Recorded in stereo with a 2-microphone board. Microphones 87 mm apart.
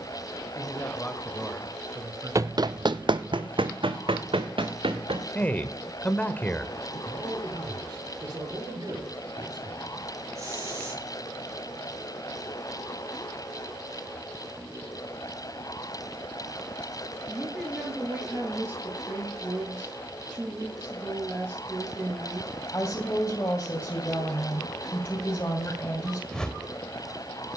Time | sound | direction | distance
0.6 | a man speaking | 40° left (ahead or behind) | 1.8 m
2.4 | running footsteps | 35° right (ahead or behind) | 0.6 m
5.3 | a man speaking | 15° left (ahead or behind) | 1.1 m
7.0 | a man speaking | 50° right (ahead or behind) | 4.5 m
10.3 | a hiss | 35° right (ahead or behind) | 6 m
17.3 | a woman speaking | 20° right (ahead or behind) | 8 m
22.7 | a woman speaking | 30° left (ahead or behind) | 2.5 m
26.3 | a whoosh | 10° left (ahead or behind) | 1.5 m